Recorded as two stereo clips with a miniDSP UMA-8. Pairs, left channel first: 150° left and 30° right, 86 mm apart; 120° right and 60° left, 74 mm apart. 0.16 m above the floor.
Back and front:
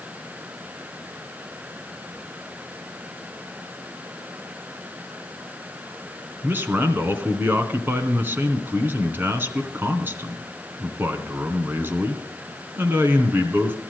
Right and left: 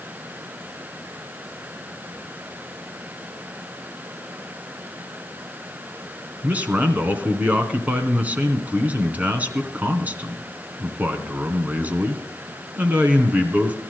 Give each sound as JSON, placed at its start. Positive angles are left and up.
{"t": 6.4, "sound": "a man speaking", "azimuth_deg": 10, "distance_m": 1.9}